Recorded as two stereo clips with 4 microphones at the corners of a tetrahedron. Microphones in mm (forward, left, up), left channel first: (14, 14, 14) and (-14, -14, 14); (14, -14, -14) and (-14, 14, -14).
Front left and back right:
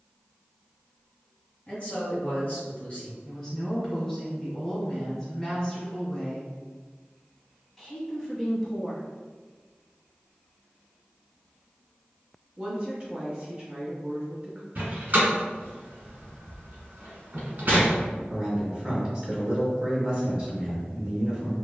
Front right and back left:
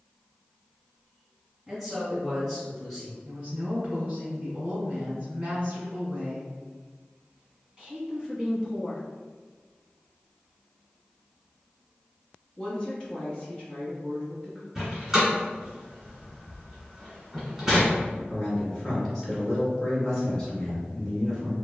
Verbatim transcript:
And so it was with Lucy. There was no opposing the old man's masterful way. Hate them for being poor. Once or twice he tried a word with the cook. Around in front stood a little gray mustache man in the uniform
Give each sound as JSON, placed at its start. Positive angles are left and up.
{"t": 1.7, "sound": "a man speaking", "azimuth_deg": 40, "distance_m": 1.7}
{"t": 3.2, "sound": "a woman speaking", "azimuth_deg": 115, "distance_m": 2.0}
{"t": 7.8, "sound": "a woman speaking", "azimuth_deg": 110, "distance_m": 1.0}
{"t": 12.6, "sound": "a woman speaking", "azimuth_deg": -110, "distance_m": 1.2}
{"t": 14.8, "sound": "a door slam", "azimuth_deg": -150, "distance_m": 1.7}
{"t": 18.3, "sound": "a man speaking", "azimuth_deg": -110, "distance_m": 1.2}